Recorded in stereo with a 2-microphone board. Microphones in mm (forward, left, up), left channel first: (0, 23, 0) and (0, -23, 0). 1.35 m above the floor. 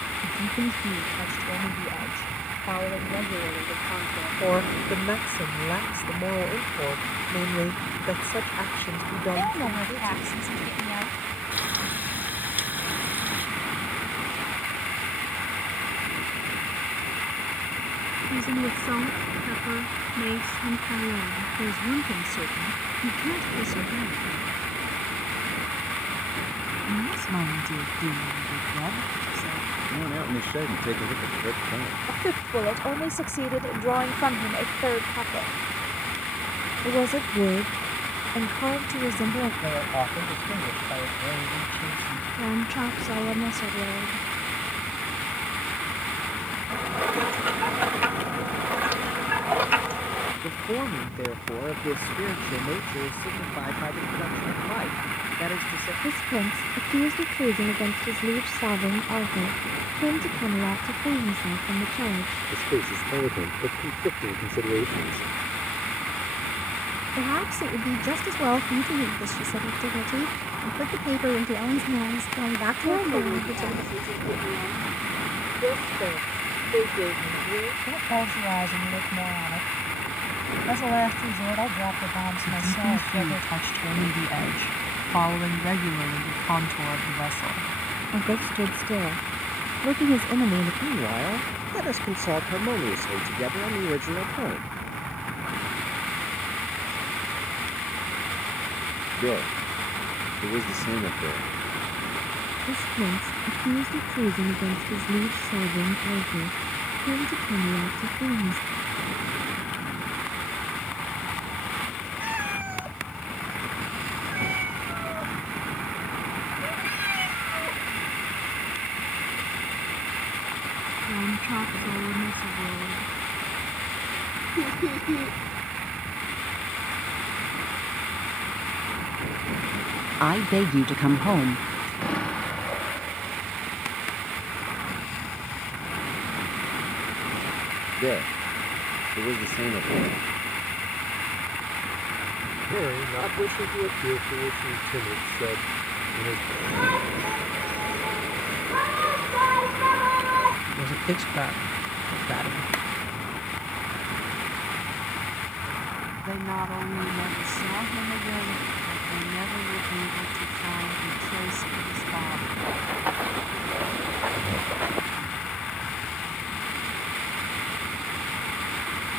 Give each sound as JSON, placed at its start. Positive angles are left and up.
{"t": 0.2, "sound": "a woman speaking", "side_deg": 65}
{"t": 4.4, "sound": "a woman speaking", "side_deg": 50}
{"t": 9.3, "sound": "a woman speaking", "side_deg": 70}
{"t": 11.5, "sound": "frying", "side_deg": -40}
{"t": 18.3, "sound": "a woman speaking", "side_deg": -50}
{"t": 21.6, "sound": "a woman speaking", "side_deg": 10}
{"t": 26.9, "sound": "a woman speaking", "side_deg": -85}
{"t": 29.9, "sound": "a man speaking", "side_deg": -45}
{"t": 32.1, "sound": "a woman speaking", "side_deg": 55}
{"t": 36.8, "sound": "a woman speaking", "side_deg": 65}
{"t": 39.6, "sound": "a man speaking", "side_deg": 40}
{"t": 42.4, "sound": "a woman speaking", "side_deg": 0}
{"t": 46.7, "sound": "dishes clattering", "side_deg": -45}
{"t": 50.4, "sound": "a man speaking", "side_deg": 40}
{"t": 56.0, "sound": "a woman speaking", "side_deg": 20}
{"t": 62.5, "sound": "a man speaking", "side_deg": -60}
{"t": 67.2, "sound": "a woman speaking", "side_deg": -80}
{"t": 72.8, "sound": "a woman speaking", "side_deg": -65}
{"t": 75.6, "sound": "a woman speaking", "side_deg": -50}
{"t": 77.9, "sound": "a woman speaking", "side_deg": 65}
{"t": 82.5, "sound": "a woman speaking", "side_deg": 55}
{"t": 88.1, "sound": "a woman speaking", "side_deg": -45}
{"t": 90.8, "sound": "a man speaking", "side_deg": -70}
{"t": 99.2, "sound": "a man speaking", "side_deg": 90}
{"t": 102.7, "sound": "a woman speaking", "side_deg": -70}
{"t": 112.2, "sound": "a cat meowing", "side_deg": -45}
{"t": 121.1, "sound": "a woman speaking", "side_deg": -40}
{"t": 124.6, "sound": "laughter", "side_deg": 20}
{"t": 130.2, "sound": "a woman speaking", "side_deg": -25}
{"t": 132.0, "sound": "an explosion", "side_deg": 30}
{"t": 138.0, "sound": "a man speaking", "side_deg": 45}
{"t": 142.7, "sound": "a man speaking", "side_deg": -45}
{"t": 146.5, "sound": "a shout", "side_deg": -45}
{"t": 150.7, "sound": "a man speaking", "side_deg": -5}
{"t": 152.7, "sound": "a clap", "side_deg": 50}
{"t": 156.2, "sound": "a woman speaking", "side_deg": -75}
{"t": 162.6, "sound": "running footsteps", "side_deg": -40}